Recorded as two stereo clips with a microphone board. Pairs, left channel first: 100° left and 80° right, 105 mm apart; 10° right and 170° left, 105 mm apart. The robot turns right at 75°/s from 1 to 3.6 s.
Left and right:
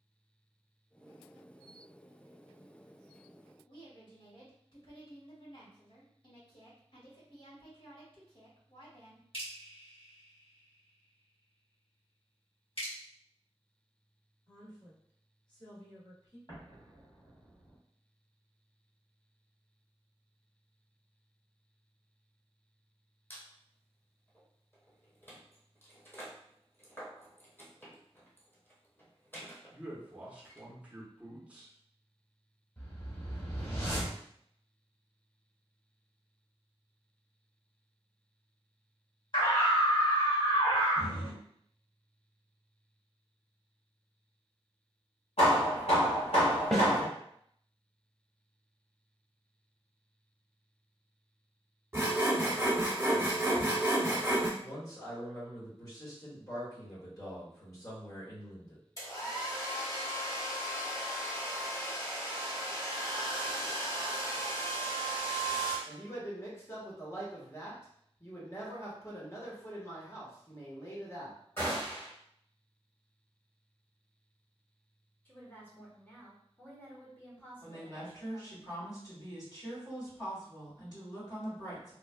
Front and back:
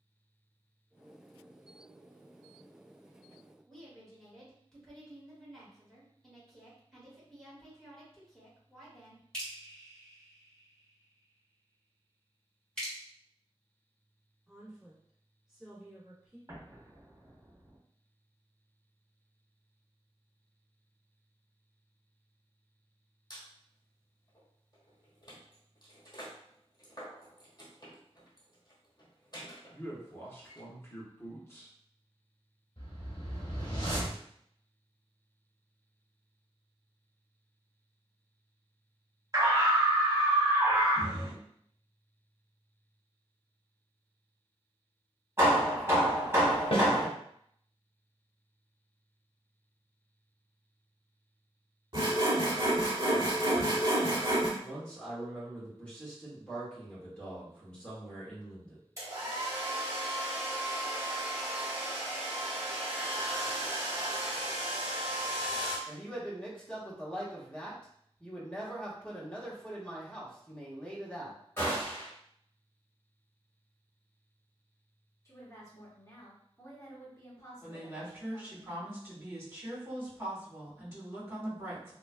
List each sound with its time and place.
3.7 s a woman speaking: 75° left, 1.5 m
9.3 s dripping: 70° left, 1.8 m
14.5 s a woman speaking: 85° left, 1.6 m
16.5 s an explosion: 120° left, 1.6 m
23.3 s a squeak: 30° left, 1.0 m
29.7 s a man speaking: 25° right, 0.8 m
32.8 s a whoosh: 30° left, 0.9 m
39.3 s a scream: 130° left, 1.5 m
45.4 s hammering: 105° left, 1.3 m
46.7 s a snare drum: 15° left, 0.9 m
51.9 s sawing: 145° right, 0.8 m
54.6 s a man speaking: 65° left, 1.4 m
59.0 s a hair dryer: 125° left, 1.7 m
65.9 s a man speaking: 55° left, 1.0 m
71.6 s a gunshot: 45° left, 1.7 m
75.2 s a woman speaking: 35° left, 1.0 m
77.6 s a woman speaking: 125° left, 1.6 m